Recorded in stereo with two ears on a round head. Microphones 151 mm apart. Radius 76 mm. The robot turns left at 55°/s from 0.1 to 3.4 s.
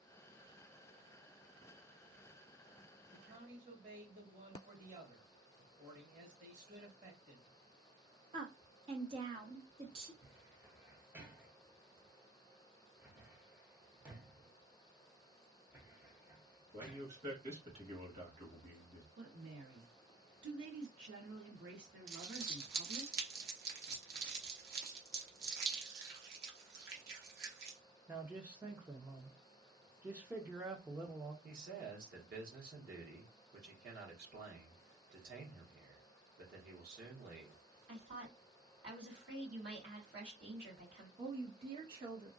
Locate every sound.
3.1 s a man speaking: 65° right (ahead or behind), 1.6 m; by 7.5 s 50° right (ahead or behind), 1.6 m
8.3 s a woman speaking: 35° right (ahead or behind), 0.8 m
10.2 s a cupboard door: 10° right (ahead or behind), 0.6 m
16.7 s a man speaking: 45° right (ahead or behind), 1.5 m
19.2 s a woman speaking: 75° right (ahead or behind), 2 m
22.1 s crumpling: 65° right (ahead or behind), 0.9 m
28.1 s a man speaking: 10° right (ahead or behind), 0.7 m
31.4 s a man speaking: 60° right (ahead or behind), 1.4 m
37.9 s a woman speaking: 75° right (ahead or behind), 2 m
41.2 s a woman speaking: 30° right (ahead or behind), 1.1 m